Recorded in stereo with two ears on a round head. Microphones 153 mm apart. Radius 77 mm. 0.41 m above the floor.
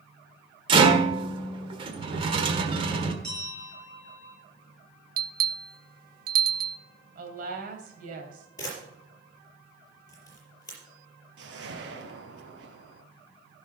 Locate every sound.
0.7 s a rattle: 30° right (ahead or behind), 1.6 m
3.2 s a bell: 5° left (ahead or behind), 6.5 m
5.2 s a bell: 55° right (ahead or behind), 0.5 m
7.2 s a woman speaking: 55° right (ahead or behind), 3 m
8.6 s a camera shutter: 20° left (ahead or behind), 5 m
11.4 s a whoosh: 75° right (ahead or behind), 2 m